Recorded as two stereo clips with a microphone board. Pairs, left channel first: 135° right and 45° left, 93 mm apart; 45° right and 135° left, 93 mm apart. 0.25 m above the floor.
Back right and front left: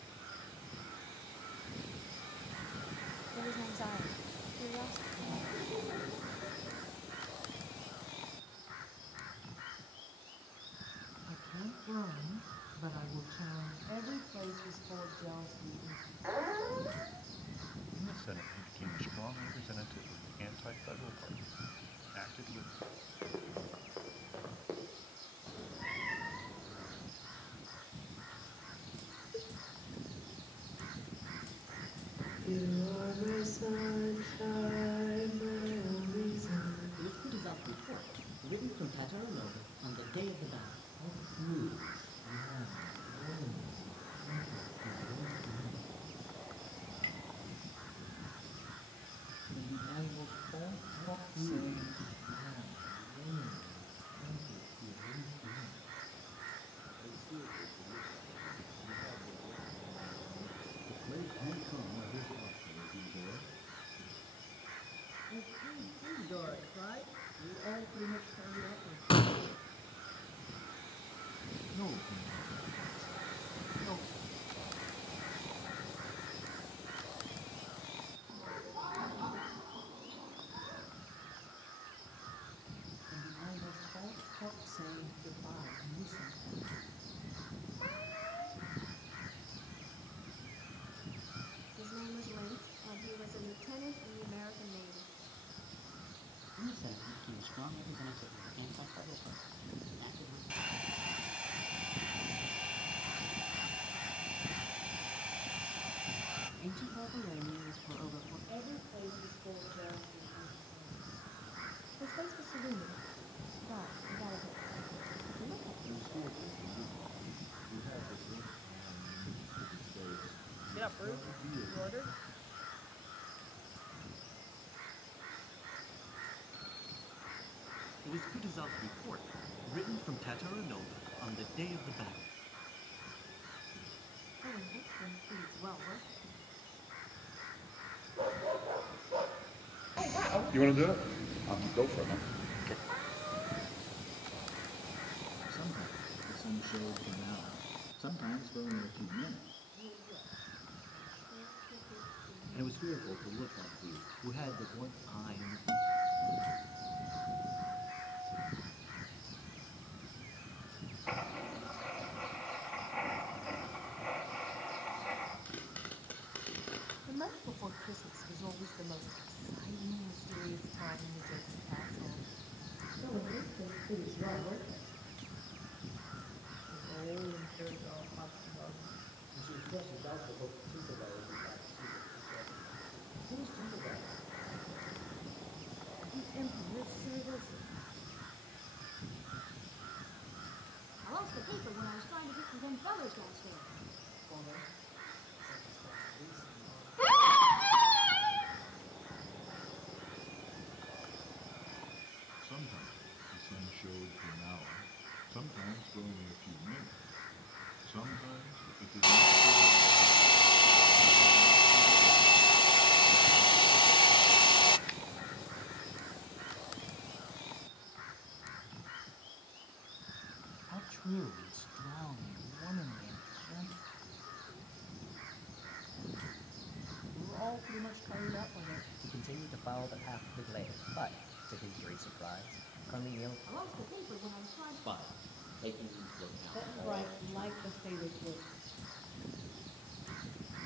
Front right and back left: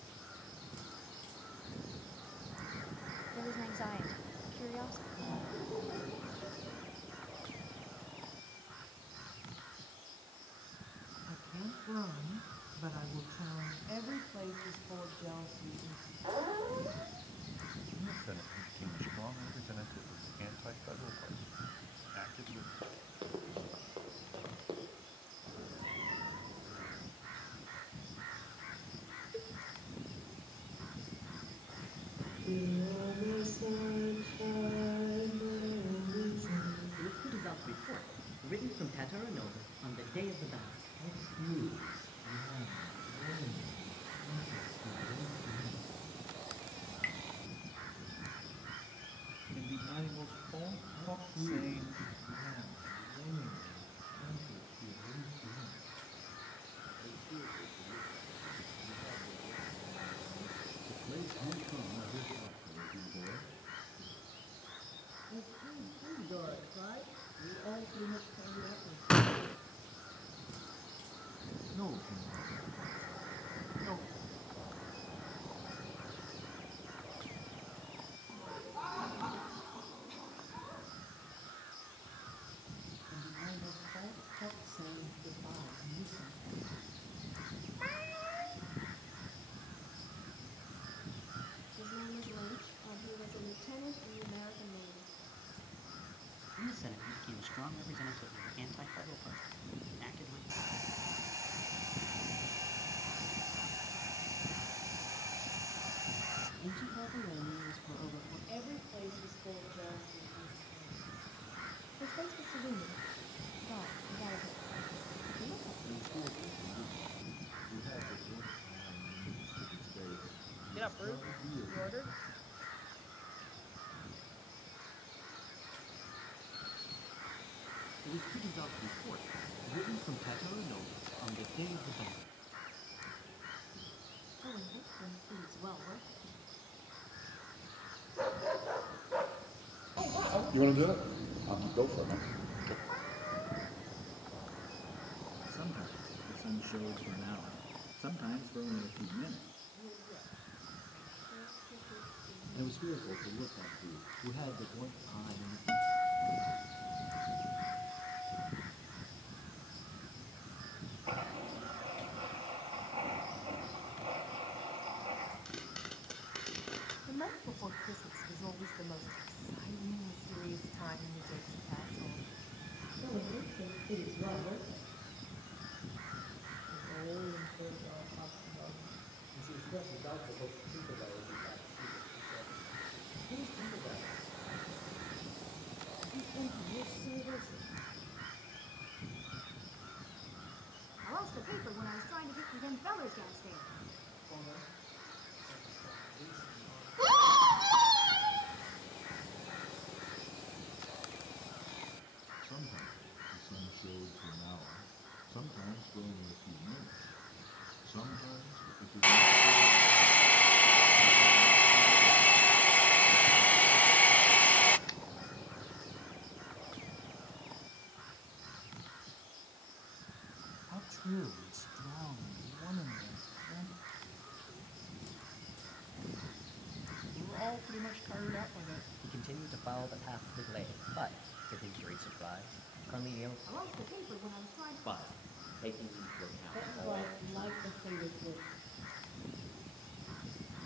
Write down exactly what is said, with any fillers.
Every time time. Curiosity. I can't run, but I will turn every place who's full of jealousy into peace. In the Senate, he became a strong representative of the anti-federal party, acted with You are my sunshine, my only sun. This bit is our report, written from Pataranova on the day of the battle. What proofs do you have that the enemy wants us to raise the enemy? The animals all what proofs do you have that the enemy wants us to raise the enemy? As fearful to look at as you have the wrong information. The place may come at his option, Eudora. As King Eudora tried, we all pretty much carry out our No, King Kong, my son. No. And the animals all stopped saying goodbye and listened. His name was Lynch, and he was a lieutenant in the American Navy. In the Senate, he became a strong representative of the anti-federal party, acted with... Ancient Babylonians, moreover, were... Every place was full of jealousy and complaints. His face was serene, dark, and delicate, but to look at... As fearful to look at you, who have but one eye in the midst of his face. Get up, Bruce. You ordered? It was Kutuzov's report, written from Tataranova on the day of the battle. For one thing, the food's well worth it. Oh, wow. You want to do it? Um, go for it, man. Okay. Sometimes the sun showed for an hour, sometimes for only a few minutes. Real breath. And scientific stimulation. And it was fearful to look at Bruce, who had but one eye in the... The month before Christmas was always the most exciting, mysterious time in the Joseph household. For one thing, the food's well worth it. Oh, and here's our hot mug. And she expressed a doubtful hope that Tinkerbell would be back soon. She said, "Who is Tinkerbell?" The Emperor's service. I lost the paper when I was trying to get from them fellers downstairs. Father, he said to stop wasting our... Sometimes the sun showed for an hour, sometimes for only a few minutes. Sometimes it did not show. How true and strong and womanly and candid. We were all pretty much tired out by then. He continued to follow the path to the glade, but, to his great surprise, Cornelio... I lost the paper when I was trying to... But, taking into account... That was like, like the sailors would...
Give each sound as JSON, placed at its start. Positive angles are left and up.
{"t": 3.3, "sound": "a woman speaking", "azimuth_deg": -110, "distance_m": 1.5}
{"t": 5.2, "sound": "laughter", "azimuth_deg": 35, "distance_m": 8.0}
{"t": 11.3, "sound": "a woman speaking", "azimuth_deg": 80, "distance_m": 3.0}
{"t": 13.9, "sound": "a woman speaking", "azimuth_deg": 80, "distance_m": 2.0}
{"t": 16.2, "sound": "a squeak", "azimuth_deg": 110, "distance_m": 0.6}
{"t": 17.9, "sound": "a man speaking", "azimuth_deg": 155, "distance_m": 1.3}
{"t": 22.8, "sound": "running footsteps", "azimuth_deg": 110, "distance_m": 8.0}
{"t": 25.5, "sound": "a cat meowing", "azimuth_deg": 135, "distance_m": 1.5}
{"t": 29.3, "sound": "a cowbell", "azimuth_deg": -130, "distance_m": 0.8}
{"t": 32.2, "sound": "singing", "azimuth_deg": 130, "distance_m": 9.0}
{"t": 37.0, "sound": "a man speaking", "azimuth_deg": 65, "distance_m": 4.5}
{"t": 41.0, "sound": "a man speaking", "azimuth_deg": 80, "distance_m": 6.0}
{"t": 47.0, "sound": "tapping", "azimuth_deg": 30, "distance_m": 2.5}
{"t": 49.5, "sound": "a man speaking", "azimuth_deg": -140, "distance_m": 3.5}
{"t": 50.9, "sound": "a man speaking", "azimuth_deg": 40, "distance_m": 6.0}
{"t": 57.0, "sound": "a man speaking", "azimuth_deg": -10, "distance_m": 3.5}
{"t": 60.9, "sound": "a man speaking", "azimuth_deg": 90, "distance_m": 3.5}
{"t": 65.3, "sound": "a man speaking", "azimuth_deg": 165, "distance_m": 4.0}
{"t": 67.4, "sound": "a man speaking", "azimuth_deg": -25, "distance_m": 4.5}
{"t": 69.1, "sound": "a gunshot", "azimuth_deg": -125, "distance_m": 1.0}
{"t": 71.7, "sound": "a man speaking", "azimuth_deg": -160, "distance_m": 2.5}
{"t": 78.3, "sound": "laughter", "azimuth_deg": 45, "distance_m": 3.0}
{"t": 83.1, "sound": "a man speaking", "azimuth_deg": 95, "distance_m": 5.5}
{"t": 87.8, "sound": "a cat meowing", "azimuth_deg": -135, "distance_m": 1.9}
{"t": 91.8, "sound": "a woman speaking", "azimuth_deg": -10, "distance_m": 2.5}
{"t": 96.6, "sound": "a man speaking", "azimuth_deg": 45, "distance_m": 2.0}
{"t": 100.5, "sound": "a hair dryer", "azimuth_deg": 115, "distance_m": 1.9}
{"t": 106.6, "sound": "a woman speaking", "azimuth_deg": -50, "distance_m": 3.0}
{"t": 108.5, "sound": "a woman speaking", "azimuth_deg": 50, "distance_m": 7.0}
{"t": 112.0, "sound": "a woman speaking", "azimuth_deg": 0, "distance_m": 1.5}
{"t": 115.8, "sound": "a man speaking", "azimuth_deg": 10, "distance_m": 4.0}
{"t": 120.8, "sound": "a woman speaking", "azimuth_deg": 60, "distance_m": 1.0}
{"t": 126.5, "sound": "an alarm clock", "azimuth_deg": -20, "distance_m": 8.0}
{"t": 128.1, "sound": "a man speaking", "azimuth_deg": -50, "distance_m": 2.0}
{"t": 134.4, "sound": "a woman speaking", "azimuth_deg": 115, "distance_m": 2.5}
{"t": 138.2, "sound": "a dog barking", "azimuth_deg": 50, "distance_m": 5.0}
{"t": 140.0, "sound": "a bicycle bell", "azimuth_deg": 140, "distance_m": 3.0}
{"t": 142.8, "sound": "a cat meowing", "azimuth_deg": -5, "distance_m": 5.5}
{"t": 145.5, "sound": "a man speaking", "azimuth_deg": -170, "distance_m": 3.5}
{"t": 149.7, "sound": "a man speaking", "azimuth_deg": 25, "distance_m": 5.5}
{"t": 152.5, "sound": "a man speaking", "azimuth_deg": -65, "distance_m": 3.0}
{"t": 155.7, "sound": "a guitar", "azimuth_deg": 30, "distance_m": 0.8}
{"t": 161.1, "sound": "writing", "azimuth_deg": 130, "distance_m": 8.0}
{"t": 165.4, "sound": "a pop", "azimuth_deg": -110, "distance_m": 1.5}
{"t": 167.1, "sound": "a woman speaking", "azimuth_deg": 5, "distance_m": 1.6}
{"t": 173.0, "sound": "a woman speaking", "azimuth_deg": 95, "distance_m": 6.5}
{"t": 176.7, "sound": "a woman speaking", "azimuth_deg": 130, "distance_m": 3.5}
{"t": 179.3, "sound": "a man speaking", "azimuth_deg": 20, "distance_m": 8.5}
{"t": 186.0, "sound": "a woman speaking", "azimuth_deg": -25, "distance_m": 3.5}
{"t": 191.1, "sound": "a woman speaking", "azimuth_deg": 75, "distance_m": 2.5}
{"t": 194.3, "sound": "a man speaking", "azimuth_deg": 0, "distance_m": 8.5}
{"t": 197.0, "sound": "a scream", "azimuth_deg": 155, "distance_m": 2.0}
{"t": 202.4, "sound": "a man speaking", "azimuth_deg": -30, "distance_m": 2.5}
{"t": 209.0, "sound": "a hair dryer", "azimuth_deg": -115, "distance_m": 0.6}
{"t": 214.9, "sound": "a finger snap", "azimuth_deg": -65, "distance_m": 1.3}
{"t": 220.7, "sound": "a man speaking", "azimuth_deg": 155, "distance_m": 1.7}
{"t": 227.2, "sound": "a man speaking", "azimuth_deg": 65, "distance_m": 1.8}
{"t": 229.0, "sound": "a man speaking", "azimuth_deg": -160, "distance_m": 1.2}
{"t": 233.5, "sound": "a woman speaking", "azimuth_deg": 85, "distance_m": 2.5}
{"t": 234.8, "sound": "a man speaking", "azimuth_deg": 25, "distance_m": 6.0}
{"t": 236.5, "sound": "a woman speaking", "azimuth_deg": 130, "distance_m": 6.0}